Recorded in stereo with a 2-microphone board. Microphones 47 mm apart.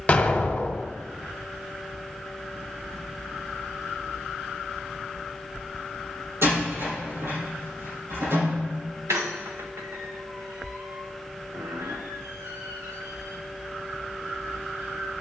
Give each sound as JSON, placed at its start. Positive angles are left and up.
{"t": 0.1, "sound": "an explosion", "side_deg": 25, "distance_m": 0.8}
{"t": 6.4, "sound": "a door slam", "side_deg": -65, "distance_m": 4.5}
{"t": 9.1, "sound": "a squeak", "side_deg": -80, "distance_m": 1.6}